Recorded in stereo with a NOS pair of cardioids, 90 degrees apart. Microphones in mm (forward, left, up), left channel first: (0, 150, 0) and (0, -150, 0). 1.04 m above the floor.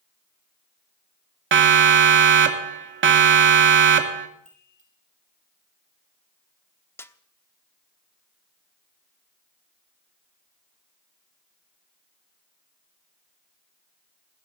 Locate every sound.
1.5 s a siren: 40° right, 2.5 m
4.5 s a chime: 25° right, 6 m
7.0 s a snare drum: 10° left, 1.1 m